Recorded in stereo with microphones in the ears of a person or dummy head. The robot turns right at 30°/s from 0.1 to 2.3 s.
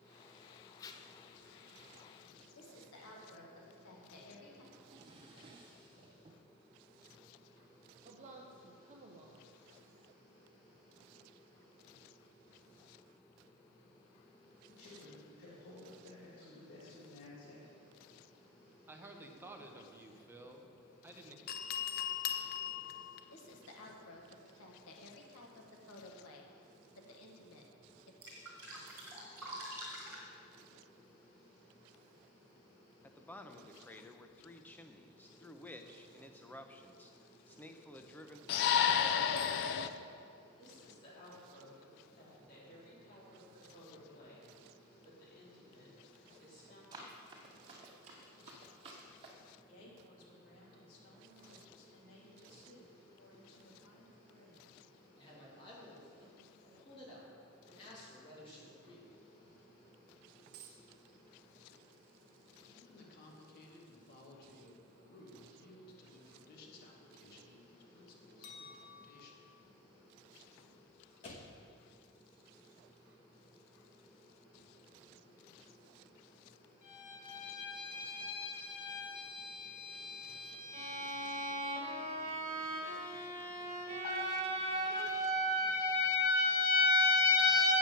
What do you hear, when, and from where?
0.8 s tape being pulled: 20° left (ahead or behind), 0.9 m; by 1.0 s 25° left (ahead or behind), 0.9 m
2.5 s a woman speaking: 75° left (ahead or behind), 2 m
4.7 s a drawer: 15° right (ahead or behind), 0.7 m
8.1 s a woman speaking: 40° right (ahead or behind), 0.9 m
14.7 s a man speaking: 75° left (ahead or behind), 2.5 m
18.9 s a man speaking: 10° right (ahead or behind), 1.1 m
21.5 s a doorbell: 45° left (ahead or behind), 0.6 m
23.3 s a woman speaking: 75° left (ahead or behind), 1.8 m
28.2 s dripping: 10° right (ahead or behind), 1.4 m
33.0 s a man speaking: 10° left (ahead or behind), 0.6 m
38.5 s a shout: 60° left (ahead or behind), 0.6 m
40.6 s a woman speaking: 50° left (ahead or behind), 4.5 m
46.9 s running footsteps: 15° right (ahead or behind), 2 m; by 49.3 s 30° right (ahead or behind), 2 m
49.6 s a woman speaking: 80° left, 3 m
55.2 s a man speaking: 25° left (ahead or behind), 2.5 m
60.5 s a dropped coin: 30° right (ahead or behind), 1.0 m
62.7 s a man speaking: 55° left (ahead or behind), 2.5 m
68.4 s a clink: 55° left (ahead or behind), 1.2 m
71.2 s a door slam: 40° left (ahead or behind), 1.1 m
76.8 s a violin: 20° left (ahead or behind), 1.3 m
80.7 s a violin: 30° right (ahead or behind), 2.0 m
84.0 s a trumpet: 65° left (ahead or behind), 1.9 m